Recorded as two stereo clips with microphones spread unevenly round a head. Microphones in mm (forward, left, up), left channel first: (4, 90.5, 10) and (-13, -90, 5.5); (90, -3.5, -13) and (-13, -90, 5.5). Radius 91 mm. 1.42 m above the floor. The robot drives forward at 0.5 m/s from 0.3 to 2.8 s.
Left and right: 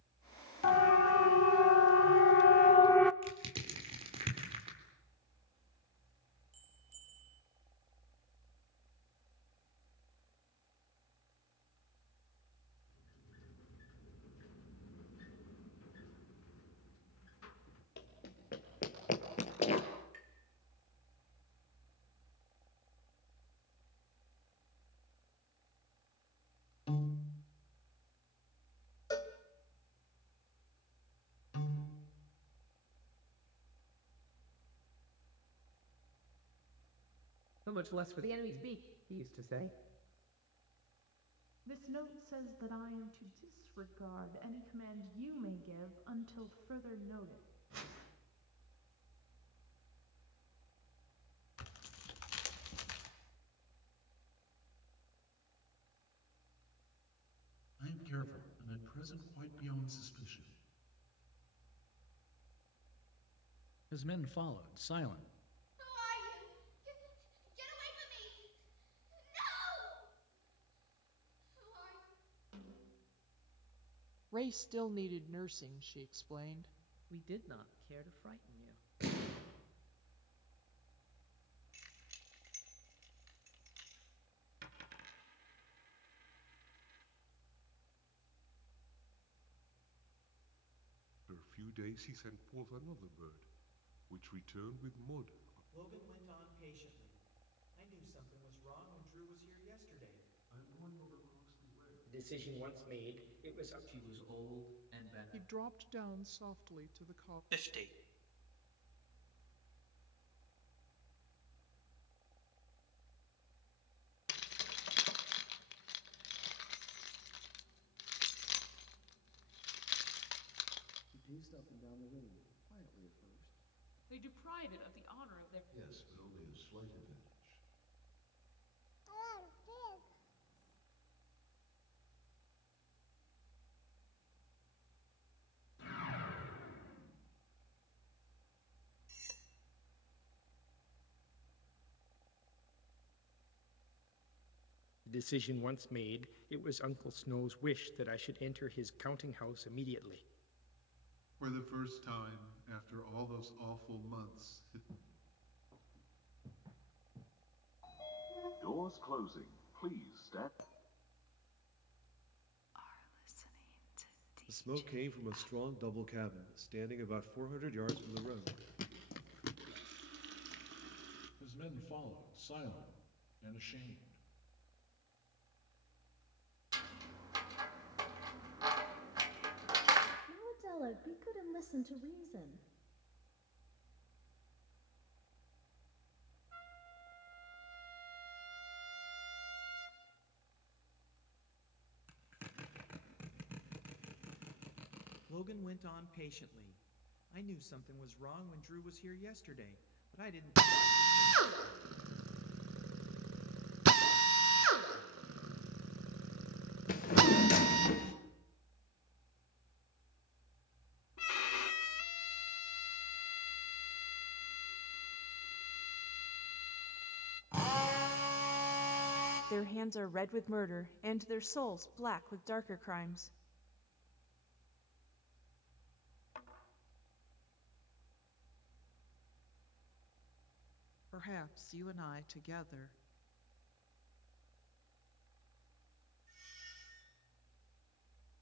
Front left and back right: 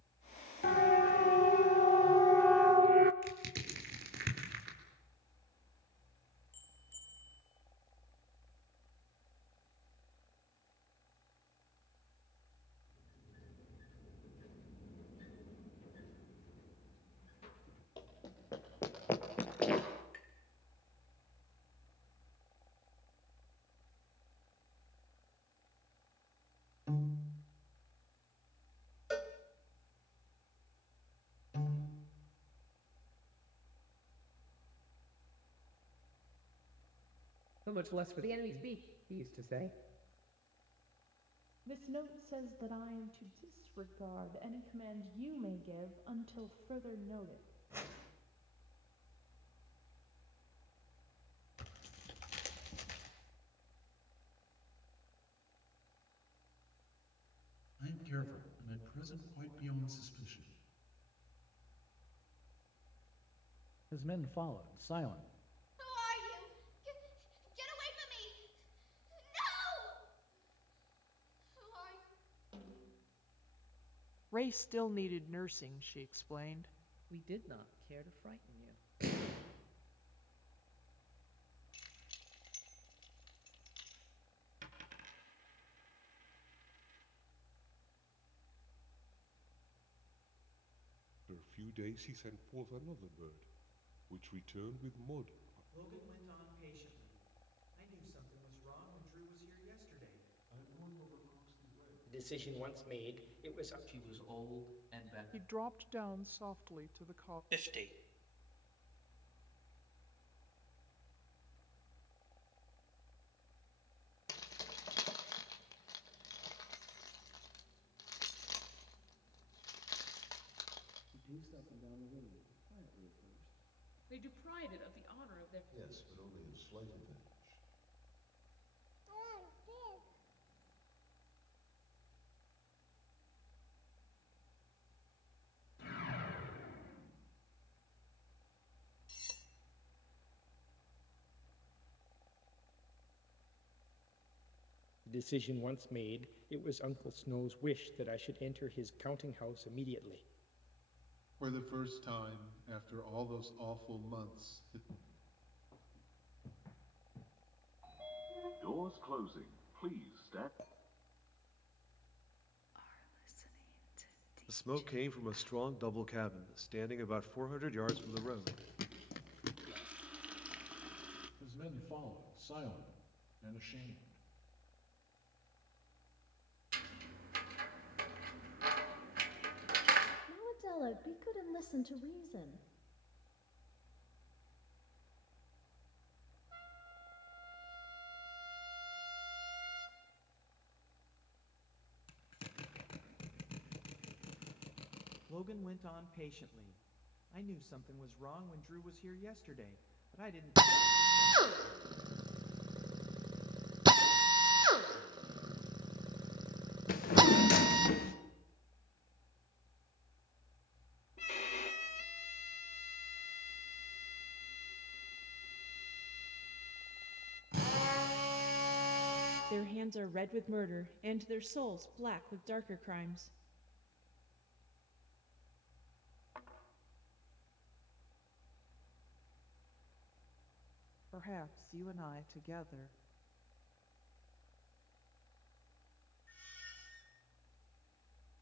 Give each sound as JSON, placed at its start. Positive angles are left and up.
{"t": 0.6, "sound": "a siren", "azimuth_deg": 85, "distance_m": 3.0}
{"t": 3.2, "sound": "crushing", "azimuth_deg": -160, "distance_m": 3.5}
{"t": 6.5, "sound": "a bell", "azimuth_deg": -40, "distance_m": 9.0}
{"t": 12.9, "sound": "a sliding door", "azimuth_deg": 100, "distance_m": 2.5}
{"t": 18.0, "sound": "running footsteps", "azimuth_deg": 110, "distance_m": 2.5}
{"t": 20.1, "sound": "tapping", "azimuth_deg": -45, "distance_m": 4.5}
{"t": 26.9, "sound": "a piano", "azimuth_deg": 145, "distance_m": 0.5}
{"t": 29.1, "sound": "a cowbell", "azimuth_deg": 145, "distance_m": 1.4}
{"t": 31.5, "sound": "a piano", "azimuth_deg": 95, "distance_m": 3.5}
{"t": 37.7, "sound": "a woman speaking", "azimuth_deg": -120, "distance_m": 1.3}
{"t": 41.7, "sound": "a woman speaking", "azimuth_deg": -90, "distance_m": 2.0}
{"t": 47.7, "sound": "a whoosh", "azimuth_deg": -70, "distance_m": 5.0}
{"t": 51.6, "sound": "tearing paper", "azimuth_deg": 95, "distance_m": 2.5}
{"t": 57.8, "sound": "a woman speaking", "azimuth_deg": 55, "distance_m": 4.0}
{"t": 63.9, "sound": "a man speaking", "azimuth_deg": 120, "distance_m": 1.0}
{"t": 65.8, "sound": "a shout", "azimuth_deg": -50, "distance_m": 7.0}
{"t": 72.5, "sound": "a snare drum", "azimuth_deg": -85, "distance_m": 7.5}
{"t": 74.3, "sound": "a woman speaking", "azimuth_deg": -30, "distance_m": 0.7}
{"t": 77.1, "sound": "a man speaking", "azimuth_deg": -125, "distance_m": 1.3}
{"t": 79.0, "sound": "an explosion", "azimuth_deg": -135, "distance_m": 7.0}
{"t": 81.7, "sound": "keys jangling", "azimuth_deg": -20, "distance_m": 5.0}
{"t": 84.6, "sound": "a dropped coin", "azimuth_deg": -135, "distance_m": 3.0}
{"t": 91.3, "sound": "a man speaking", "azimuth_deg": -100, "distance_m": 1.1}
{"t": 95.7, "sound": "a man speaking", "azimuth_deg": -150, "distance_m": 7.5}
{"t": 100.5, "sound": "a man speaking", "azimuth_deg": -100, "distance_m": 8.0}
{"t": 102.1, "sound": "a man speaking", "azimuth_deg": -50, "distance_m": 6.0}
{"t": 103.9, "sound": "a man speaking", "azimuth_deg": -60, "distance_m": 9.0}
{"t": 105.3, "sound": "a woman speaking", "azimuth_deg": -60, "distance_m": 0.8}
{"t": 107.5, "sound": "a man speaking", "azimuth_deg": -110, "distance_m": 1.8}
{"t": 114.3, "sound": "keys jangling", "azimuth_deg": 115, "distance_m": 1.0}
{"t": 121.1, "sound": "a man speaking", "azimuth_deg": 155, "distance_m": 2.5}
{"t": 124.1, "sound": "a woman speaking", "azimuth_deg": 80, "distance_m": 3.0}
{"t": 125.7, "sound": "a man speaking", "azimuth_deg": -75, "distance_m": 6.5}
{"t": 129.1, "sound": "a child speaking", "azimuth_deg": 155, "distance_m": 1.2}
{"t": 135.8, "sound": "a whoosh", "azimuth_deg": 55, "distance_m": 3.5}
{"t": 139.1, "sound": "cutlery clinking", "azimuth_deg": -20, "distance_m": 1.1}
{"t": 145.1, "sound": "a man speaking", "azimuth_deg": 85, "distance_m": 0.8}
{"t": 151.4, "sound": "a man speaking", "azimuth_deg": -85, "distance_m": 2.5}
{"t": 154.9, "sound": "footsteps", "azimuth_deg": -25, "distance_m": 3.0}
{"t": 157.8, "sound": "a sliding door", "azimuth_deg": 150, "distance_m": 0.6}
{"t": 160.6, "sound": "a clink", "azimuth_deg": 100, "distance_m": 1.8}
{"t": 162.8, "sound": "whispering", "azimuth_deg": 90, "distance_m": 2.0}
{"t": 164.5, "sound": "a man speaking", "azimuth_deg": -45, "distance_m": 1.4}
{"t": 167.9, "sound": "running footsteps", "azimuth_deg": 20, "distance_m": 3.0}
{"t": 169.6, "sound": "a running tap", "azimuth_deg": -60, "distance_m": 1.8}
{"t": 171.4, "sound": "a man speaking", "azimuth_deg": 140, "distance_m": 3.5}
{"t": 176.7, "sound": "scissors", "azimuth_deg": -165, "distance_m": 1.6}
{"t": 180.3, "sound": "a woman speaking", "azimuth_deg": -20, "distance_m": 1.6}
{"t": 186.5, "sound": "a trumpet", "azimuth_deg": -80, "distance_m": 3.0}
{"t": 192.1, "sound": "a zipper", "azimuth_deg": -15, "distance_m": 3.5}
{"t": 195.3, "sound": "a man speaking", "azimuth_deg": 130, "distance_m": 1.2}
{"t": 200.6, "sound": "a drill", "azimuth_deg": -80, "distance_m": 1.9}
{"t": 206.9, "sound": "a drawer", "azimuth_deg": 50, "distance_m": 0.9}
{"t": 211.2, "sound": "a violin", "azimuth_deg": 100, "distance_m": 1.0}
{"t": 217.5, "sound": "a drill", "azimuth_deg": -175, "distance_m": 7.0}
{"t": 219.5, "sound": "a woman speaking", "azimuth_deg": 160, "distance_m": 0.8}
{"t": 226.3, "sound": "a thud", "azimuth_deg": 140, "distance_m": 5.0}
{"t": 231.1, "sound": "a woman speaking", "azimuth_deg": 120, "distance_m": 0.8}
{"t": 236.3, "sound": "a squeak", "azimuth_deg": -40, "distance_m": 4.5}